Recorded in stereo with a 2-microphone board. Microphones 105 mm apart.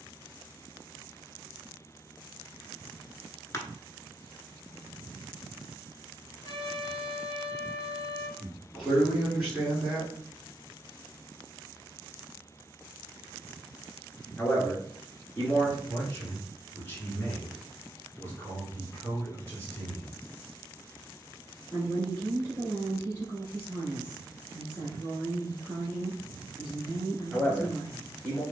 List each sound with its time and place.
3.5 s crushing: 25° left (ahead or behind), 0.5 m
6.4 s a trumpet: 40° left (ahead or behind), 1.0 m
8.4 s a man speaking: centre (ahead or behind), 1.2 m
14.4 s a man speaking: 20° left (ahead or behind), 1.1 m
15.9 s a man speaking: 20° left (ahead or behind), 1.1 m
21.7 s a woman speaking: 20° left (ahead or behind), 1.4 m
27.3 s a man speaking: 20° left (ahead or behind), 1.7 m